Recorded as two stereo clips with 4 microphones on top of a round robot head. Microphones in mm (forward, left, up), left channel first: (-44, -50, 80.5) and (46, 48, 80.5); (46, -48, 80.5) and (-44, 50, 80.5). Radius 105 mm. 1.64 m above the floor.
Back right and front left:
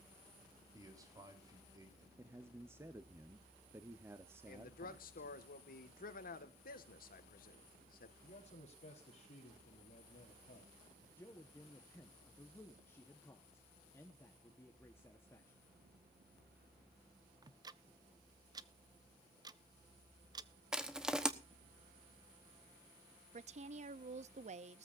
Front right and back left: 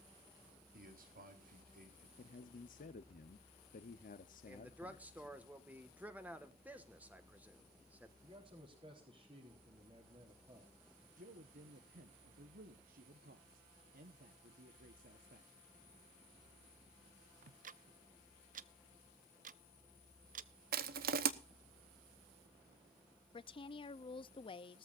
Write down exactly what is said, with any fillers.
He is five feet eight. It has been said of him that he had a sad... And the drugstores will be driven out of business, I presume. He said... You got some asbestos sheeting from the magnetic pump. Jill was doing a tenth of the ruin she had caused, and that would be a great satisfaction. Britannia rules the waves,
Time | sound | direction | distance
0.7 | a man speaking | 115° left | 3.5 m
2.2 | a man speaking | 25° right | 1.0 m
4.5 | a man speaking | 150° right | 1.9 m
8.2 | a man speaking | 170° right | 4.5 m
11.2 | a man speaking | 155° left | 1.2 m
17.4 | ticking | 110° left | 0.7 m
20.7 | crushing | 135° left | 1.1 m
23.3 | a woman speaking | 5° left | 0.7 m